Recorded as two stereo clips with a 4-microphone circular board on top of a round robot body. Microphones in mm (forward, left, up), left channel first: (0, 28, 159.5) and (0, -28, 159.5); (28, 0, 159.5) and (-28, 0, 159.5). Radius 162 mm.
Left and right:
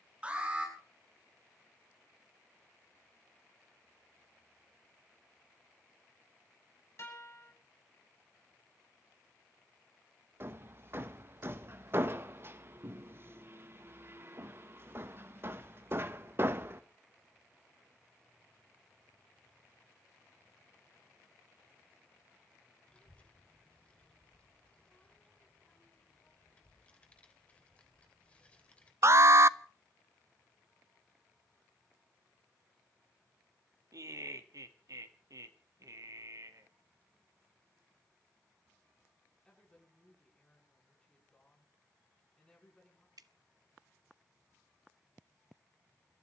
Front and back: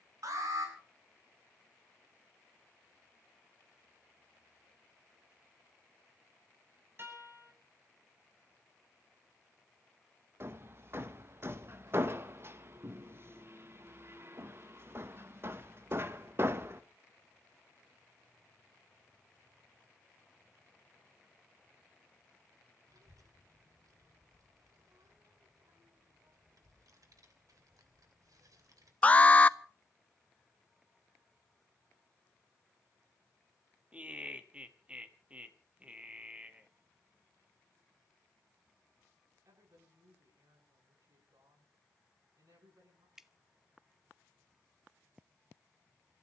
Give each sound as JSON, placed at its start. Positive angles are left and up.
{"t": 0.2, "sound": "an alarm", "azimuth_deg": -160, "distance_m": 7.5}
{"t": 7.0, "sound": "a guitar", "azimuth_deg": 135, "distance_m": 9.0}
{"t": 10.4, "sound": "hammering", "azimuth_deg": -135, "distance_m": 1.2}
{"t": 22.9, "sound": "a child speaking", "azimuth_deg": 160, "distance_m": 3.0}
{"t": 29.0, "sound": "an alarm", "azimuth_deg": -60, "distance_m": 0.7}
{"t": 33.9, "sound": "laughter", "azimuth_deg": -110, "distance_m": 1.9}
{"t": 39.5, "sound": "a woman speaking", "azimuth_deg": 165, "distance_m": 9.0}
{"t": 43.2, "sound": "dripping", "azimuth_deg": -95, "distance_m": 0.8}